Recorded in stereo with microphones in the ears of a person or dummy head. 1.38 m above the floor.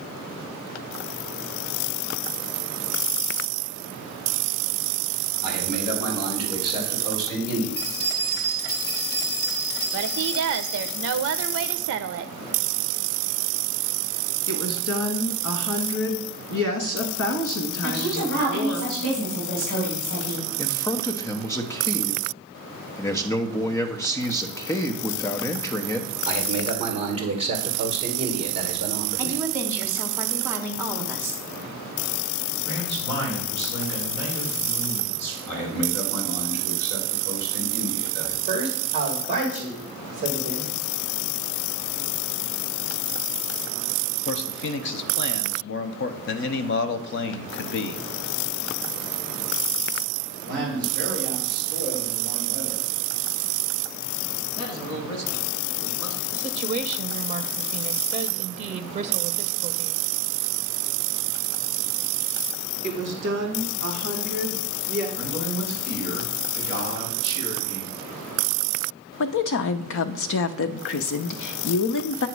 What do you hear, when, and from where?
5.4 s a man speaking: 40° left (ahead or behind), 3.5 m
7.8 s keys jangling: 20° right (ahead or behind), 1.4 m
9.9 s a woman speaking: 70° right (ahead or behind), 0.6 m
14.5 s a woman speaking: 70° left (ahead or behind), 1.6 m
17.8 s a woman speaking: 45° left (ahead or behind), 3.5 m
20.6 s a man speaking: 15° left (ahead or behind), 0.7 m
26.2 s a man speaking: 30° right (ahead or behind), 1.8 m
29.2 s a woman speaking: 10° right (ahead or behind), 1.2 m
32.6 s a man speaking: 25° left (ahead or behind), 4.5 m
35.5 s a man speaking: 25° left (ahead or behind), 4 m
38.5 s a man speaking: 40° right (ahead or behind), 1.6 m
44.2 s a man speaking: 65° left (ahead or behind), 0.7 m
50.5 s a man speaking: 35° left (ahead or behind), 4 m
54.6 s a man speaking: 70° left (ahead or behind), 1.3 m
56.3 s a woman speaking: 35° right (ahead or behind), 0.5 m
62.8 s a woman speaking: 55° right (ahead or behind), 1.7 m
65.2 s a man speaking: 50° left (ahead or behind), 4 m
69.2 s a woman speaking: 65° left (ahead or behind), 0.6 m